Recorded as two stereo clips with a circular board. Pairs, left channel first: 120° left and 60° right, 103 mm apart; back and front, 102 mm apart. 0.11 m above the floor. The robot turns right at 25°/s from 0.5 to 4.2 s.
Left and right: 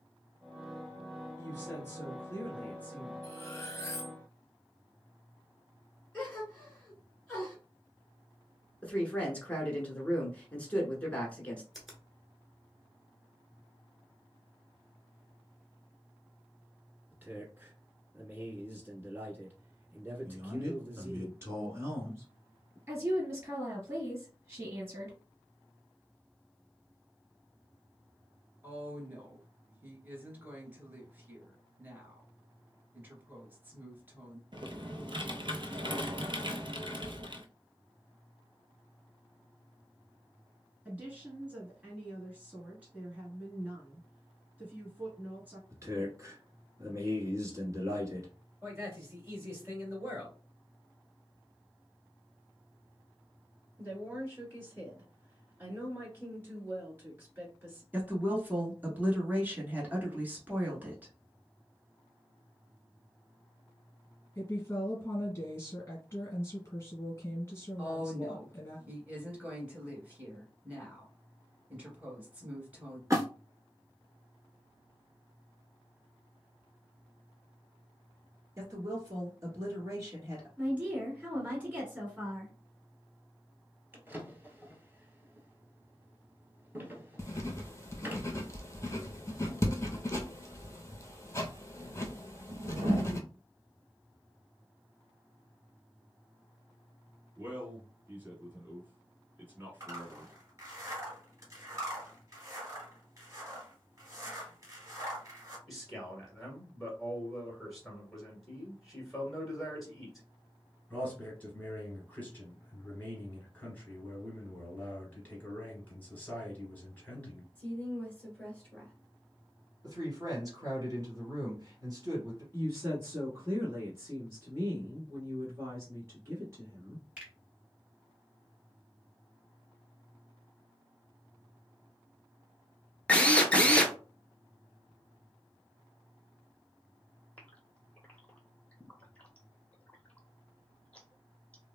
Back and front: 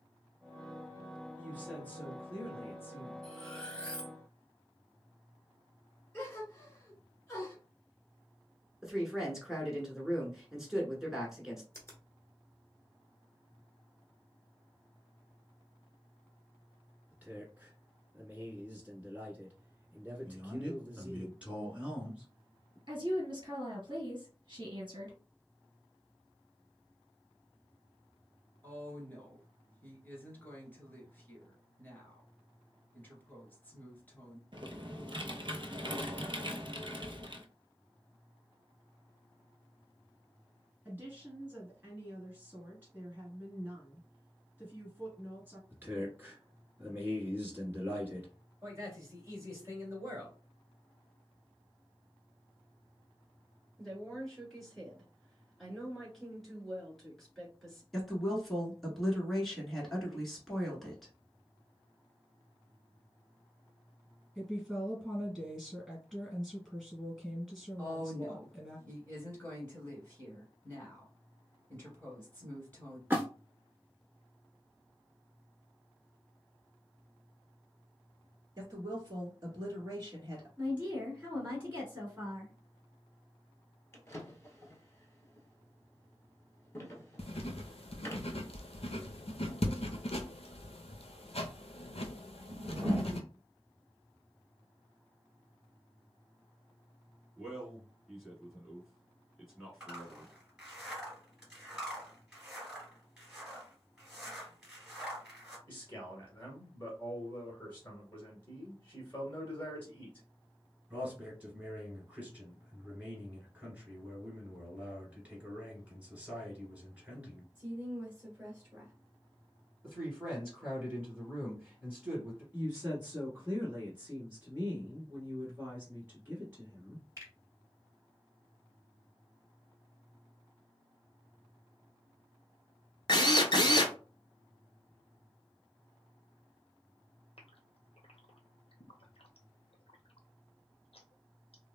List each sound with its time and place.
1.4 s a woman speaking: 130° left, 1.2 m; by 3.1 s 175° left, 1.2 m
3.2 s cutlery clinking: 105° left, 0.7 m; by 4.2 s 125° left, 0.7 m
6.1 s a gasp: 170° left, 1.7 m
8.8 s a woman speaking: 75° left, 1.1 m
11.7 s a finger snap: 145° right, 1.2 m
17.1 s a man speaking: 45° right, 1.2 m
20.2 s a man speaking: 65° right, 1.5 m
22.9 s a woman speaking: 5° right, 1.8 m
28.6 s a woman speaking: 120° right, 1.3 m
34.5 s typing on a keyboard: 30° right, 0.5 m
40.9 s a woman speaking: 25° right, 1.1 m
45.7 s a man speaking: 50° right, 1.2 m
48.6 s a man speaking: 25° right, 1.9 m
53.8 s a woman speaking: 95° right, 1.8 m
57.9 s a woman speaking: 95° right, 1.1 m
64.3 s a woman speaking: 90° left, 1.7 m
67.8 s a woman speaking: 125° right, 1.7 m
73.1 s a splash: 50° right, 1.0 m
78.6 s a woman speaking: 30° right, 1.3 m
80.6 s a woman speaking: 20° right, 1.7 m
83.9 s a drawer: 125° right, 1.2 m
87.2 s writing: straight behind, 0.6 m
92.5 s a whoosh: 60° right, 1.1 m
97.4 s a man speaking: 85° right, 1.4 m
99.8 s a zipper: 80° right, 2 m
105.7 s a man speaking: 155° right, 1.4 m
110.9 s a man speaking: 65° left, 1.3 m
117.5 s a woman speaking: 55° left, 1.2 m
119.8 s a woman speaking: 60° right, 2.0 m
122.5 s a woman speaking: 50° right, 1.4 m
127.2 s a finger snap: straight ahead, 1.4 m
133.1 s a drill: 170° right, 0.6 m
137.4 s a gasp: 165° right, 0.7 m